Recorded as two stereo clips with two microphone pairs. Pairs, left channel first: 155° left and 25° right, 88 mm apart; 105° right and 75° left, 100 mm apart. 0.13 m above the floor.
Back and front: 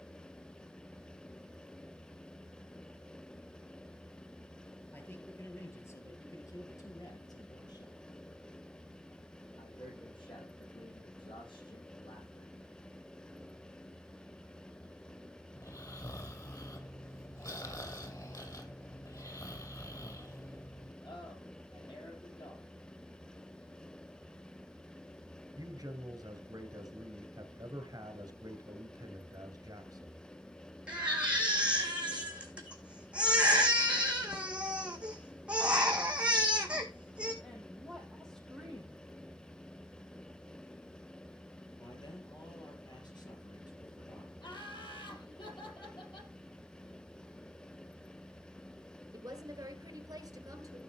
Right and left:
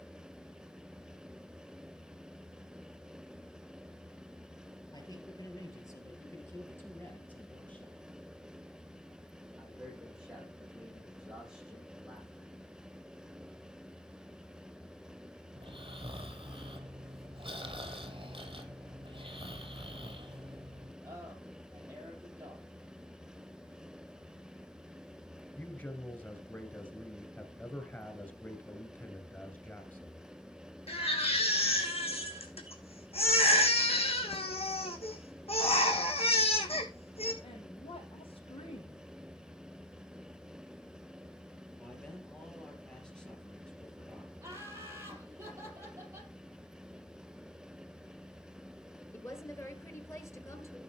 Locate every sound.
4.9 s a man speaking: 140° right, 3 m; by 8.0 s 175° left, 4 m
9.6 s a man speaking: 155° left, 6 m
15.6 s snoring: 105° left, 1.8 m
21.0 s a man speaking: 135° left, 4 m
25.6 s a man speaking: 40° right, 1.9 m
30.9 s a baby crying: 105° right, 2.5 m
37.4 s a woman speaking: 125° right, 4.5 m
41.8 s a man speaking: 175° left, 4 m
44.4 s laughter: 135° left, 5 m
49.1 s a woman speaking: 55° right, 2 m